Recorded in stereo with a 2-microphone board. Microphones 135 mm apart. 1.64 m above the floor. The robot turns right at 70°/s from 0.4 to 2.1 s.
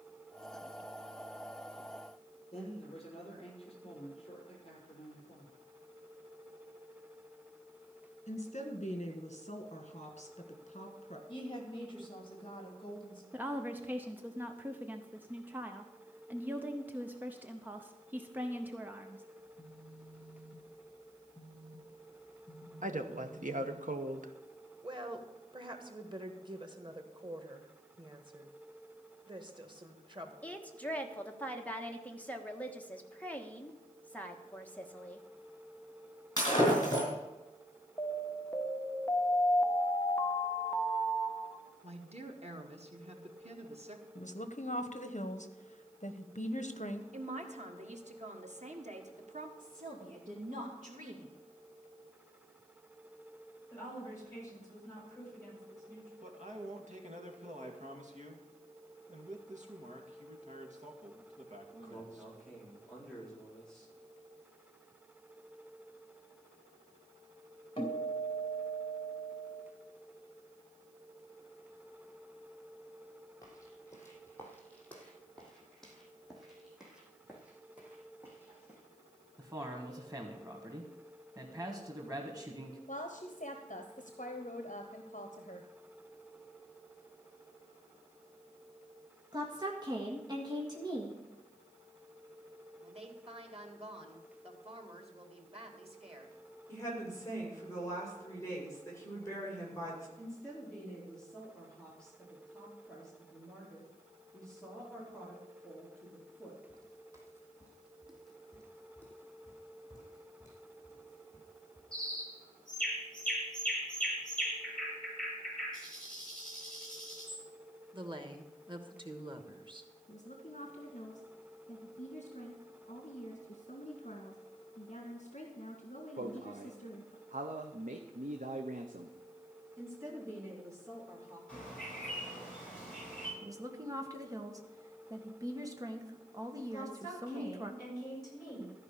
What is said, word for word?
Then there was another anxious moment shortly after nightfall. Instead of being able to sell our hops at the top price, ye have made yourselves a god of gold and silver. But Oliver's patience was not proof against this new trial, and yielding to his first impulse, he sprang into her arms. I don't like the outer cold. Well, perhaps we'd better give us another quarter, he answered. There's still some trouble. It's dreadful to fight about anything so religious as praying, sighed poor Cicely. My dear Aramis, you have the pen of the secretary. Was looking off to the hills that had been her strength. In my time, they used to go on the same day to the prom. Sylvia did not dream. But Oliver's patience was not proof against this new trial. But I won't take another pill, I promise you. And with this remark, he retired sulkily to the back of the house. Now came under his notice. The farm was a family property, and passed to the rabbit shooting. While she sat thus, the squire rode up and called to her. Klopstock came, and came to me. When they find I'm gone, the farmers will be madly scared. He had been saying for the last three days that he would bury him by the... Instead of being able to sell our hops at the top price of the market, we saw our product fall to the foot. The Lay of the Two Lovers. He was looking off to the hills, that with eager strength, all the years through so many trials, and gathering strength now to go in and meet her sister. Allah, make me thy ransom. Instead of being able to sell our hop, he was looking off to the hills, that had been her strength all the years through so many trials. And came to me.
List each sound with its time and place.
2.5 s a man speaking: 45° left (ahead or behind), 5.5 m
8.3 s a woman speaking: 55° left (ahead or behind), 1.9 m
11.3 s a woman speaking: 40° left (ahead or behind), 3 m
13.3 s a woman speaking: 15° right (ahead or behind), 0.9 m
19.4 s a phone buzzing: 40° left (ahead or behind), 5 m
22.8 s a woman speaking: 70° right (ahead or behind), 1.1 m
24.8 s a woman speaking: 35° right (ahead or behind), 1.6 m
30.4 s a woman speaking: 10° left (ahead or behind), 1.4 m
36.4 s breaking glass: 35° left (ahead or behind), 5.5 m
38.0 s an alarm: 15° left (ahead or behind), 1.1 m
41.8 s a woman speaking: 50° right (ahead or behind), 1.7 m
44.1 s a woman speaking: 60° left (ahead or behind), 1.1 m
47.1 s a man speaking: 60° right (ahead or behind), 1.6 m
49.6 s a woman speaking: 75° right (ahead or behind), 3 m
53.7 s a woman speaking: 20° left (ahead or behind), 8 m
56.2 s a man speaking: 60° right (ahead or behind), 2.5 m
61.8 s a man speaking: 5° left (ahead or behind), 4.5 m
67.8 s a guitar: 40° left (ahead or behind), 3 m
73.4 s footsteps: 25° left (ahead or behind), 3 m; by 78.8 s 15° right (ahead or behind), 4.5 m
79.4 s a man speaking: 30° right (ahead or behind), 1.8 m
82.9 s a woman speaking: 65° left (ahead or behind), 0.9 m
89.3 s a woman speaking: 30° right (ahead or behind), 1.7 m
92.8 s a woman speaking: 45° right (ahead or behind), 2.5 m
96.7 s a woman speaking: 20° left (ahead or behind), 5.5 m
100.2 s a woman speaking: 5° left (ahead or behind), 4 m
106.7 s footsteps: 30° right (ahead or behind), 2.5 m; by 111.8 s 35° left (ahead or behind), 5.5 m
111.9 s a bird: 5° left (ahead or behind), 7.5 m
117.9 s a woman speaking: 35° right (ahead or behind), 1.4 m
120.1 s a woman speaking: 60° left (ahead or behind), 1.6 m
126.2 s a man speaking: 75° right (ahead or behind), 0.8 m
129.8 s a woman speaking: 20° right (ahead or behind), 3.5 m
131.5 s a bird: 10° left (ahead or behind), 6.5 m
133.4 s a woman speaking: 25° right (ahead or behind), 1.4 m
136.7 s a woman speaking: 25° left (ahead or behind), 6.5 m